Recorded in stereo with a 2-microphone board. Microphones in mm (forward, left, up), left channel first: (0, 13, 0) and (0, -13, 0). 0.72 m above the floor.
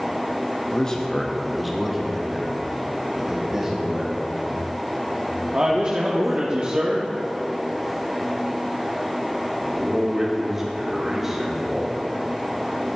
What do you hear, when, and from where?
0.7 s a man speaking: 25° left (ahead or behind), 0.9 m; by 4.2 s 15° right (ahead or behind), 4.5 m
5.5 s a man speaking: 45° right (ahead or behind), 1.0 m
9.6 s a man speaking: 15° right (ahead or behind), 2 m